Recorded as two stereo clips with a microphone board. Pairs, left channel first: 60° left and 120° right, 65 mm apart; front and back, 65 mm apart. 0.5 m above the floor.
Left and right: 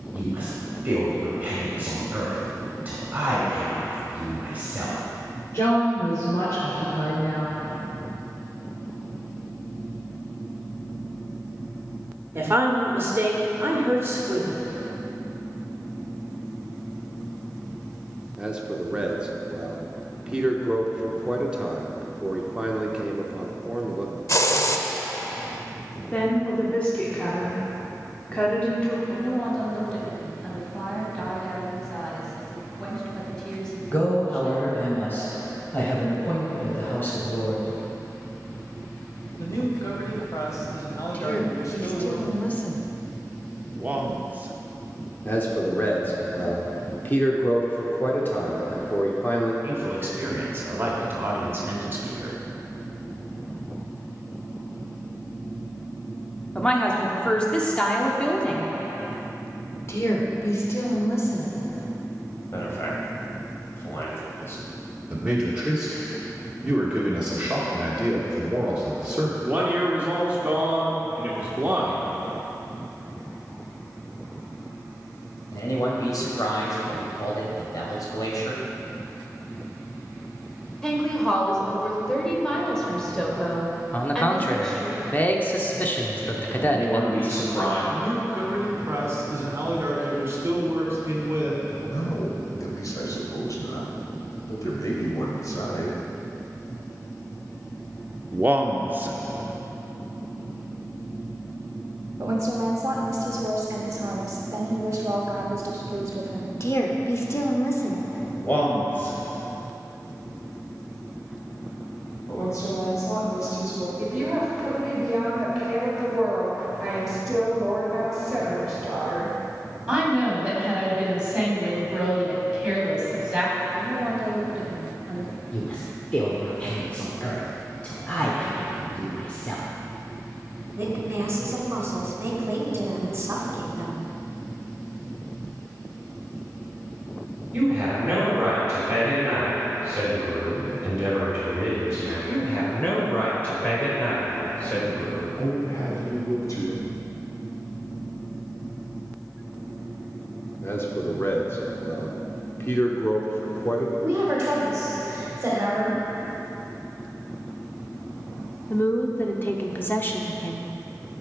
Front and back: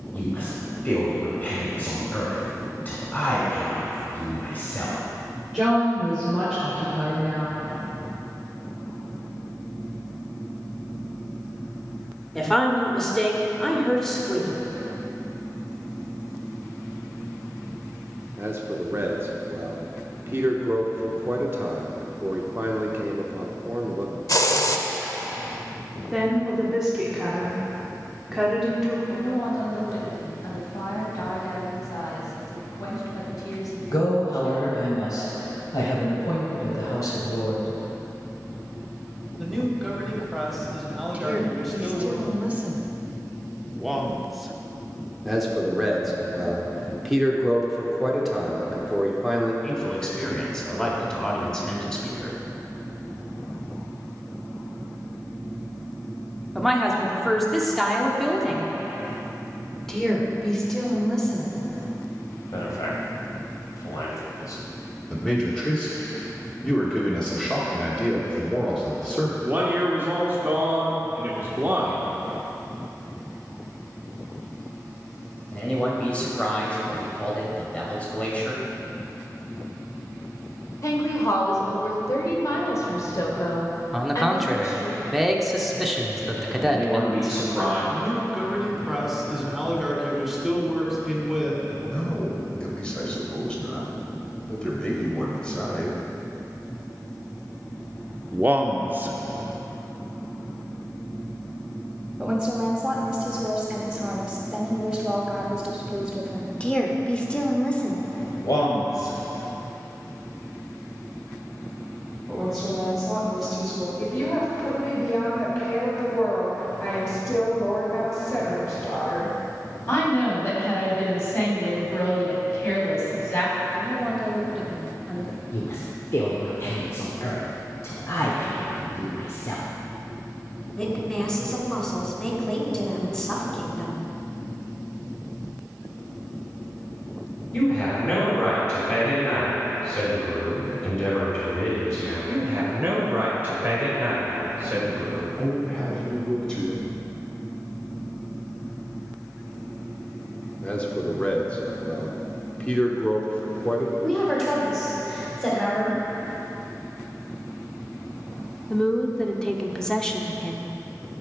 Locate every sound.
0.1 s a woman speaking: 60° right, 2.0 m
5.5 s a woman speaking: 95° left, 2 m
12.3 s a woman speaking: 80° right, 1.4 m
18.4 s a man speaking: 175° left, 0.8 m
24.3 s a hiss: 25° left, 0.6 m
26.1 s a woman speaking: 105° left, 1.2 m
29.1 s a woman speaking: 20° right, 3 m
33.9 s a man speaking: 5° left, 3 m
39.4 s a man speaking: 90° left, 2 m
41.1 s a woman speaking: 120° left, 1.1 m
43.7 s a man speaking: 90° right, 1.0 m
45.2 s a man speaking: 90° left, 1.3 m
49.6 s a man speaking: 75° right, 2 m
56.5 s a woman speaking: 85° left, 1.0 m
59.9 s a woman speaking: 80° left, 1.7 m
62.5 s a man speaking: 15° left, 2.5 m
65.1 s a man speaking: 65° right, 1.3 m
69.4 s a man speaking: 155° right, 1.3 m
75.5 s a man speaking: 70° left, 1.9 m
80.8 s a woman speaking: 20° right, 1.9 m
83.9 s a man speaking: 95° left, 1.0 m
86.6 s a man speaking: 105° left, 2 m
87.9 s a man speaking: 95° right, 1.9 m
91.8 s a man speaking: 75° left, 1.8 m
98.3 s a man speaking: 150° right, 0.7 m
102.2 s a woman speaking: 100° right, 1.0 m
106.6 s a woman speaking: 65° left, 1.2 m
108.4 s a man speaking: 5° left, 2.5 m
112.3 s a woman speaking: 90° left, 2.5 m
114.0 s a woman speaking: 35° right, 2.5 m
119.9 s a woman speaking: 40° right, 3.5 m
123.7 s a woman speaking: 85° right, 1.1 m
125.5 s a woman speaking: straight ahead, 1.2 m
130.8 s a woman speaking: 75° right, 2.0 m
137.5 s a man speaking: 45° right, 3 m
142.3 s a man speaking: 120° left, 1.7 m
145.4 s a man speaking: 75° left, 3 m
150.6 s a man speaking: 60° left, 1.2 m
154.0 s a woman speaking: 60° right, 1.8 m
158.7 s a woman speaking: 70° left, 0.8 m